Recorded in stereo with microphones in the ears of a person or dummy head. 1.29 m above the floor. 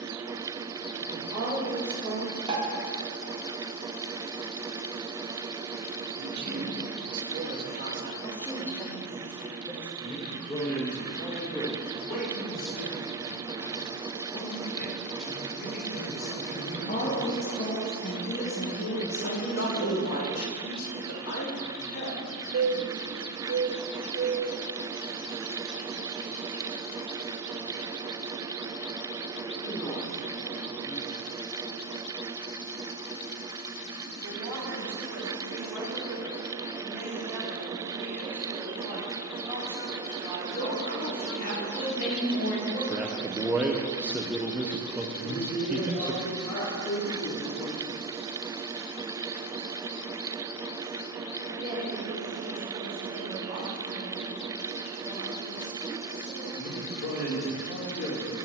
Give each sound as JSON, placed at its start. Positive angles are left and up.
{"t": 1.0, "sound": "a woman speaking", "side_deg": -15, "distance_m": 4.0}
{"t": 2.5, "sound": "a pop", "side_deg": -25, "distance_m": 3.0}
{"t": 6.2, "sound": "a man speaking", "side_deg": -50, "distance_m": 2.0}
{"t": 8.2, "sound": "a woman speaking", "side_deg": 15, "distance_m": 2.0}
{"t": 10.0, "sound": "a man speaking", "side_deg": 20, "distance_m": 2.0}
{"t": 12.0, "sound": "a man speaking", "side_deg": 45, "distance_m": 4.0}
{"t": 16.5, "sound": "a woman speaking", "side_deg": 40, "distance_m": 1.4}
{"t": 19.2, "sound": "a man speaking", "side_deg": 75, "distance_m": 3.5}
{"t": 22.5, "sound": "a bird", "side_deg": -65, "distance_m": 0.6}
{"t": 29.4, "sound": "a man speaking", "side_deg": 15, "distance_m": 2.0}
{"t": 34.2, "sound": "a woman speaking", "side_deg": -10, "distance_m": 4.0}
{"t": 40.5, "sound": "a woman speaking", "side_deg": 45, "distance_m": 3.5}
{"t": 42.9, "sound": "a man speaking", "side_deg": -10, "distance_m": 0.8}
{"t": 45.2, "sound": "a man speaking", "side_deg": 35, "distance_m": 4.5}
{"t": 51.5, "sound": "a woman speaking", "side_deg": -25, "distance_m": 4.5}
{"t": 56.5, "sound": "a man speaking", "side_deg": 65, "distance_m": 3.0}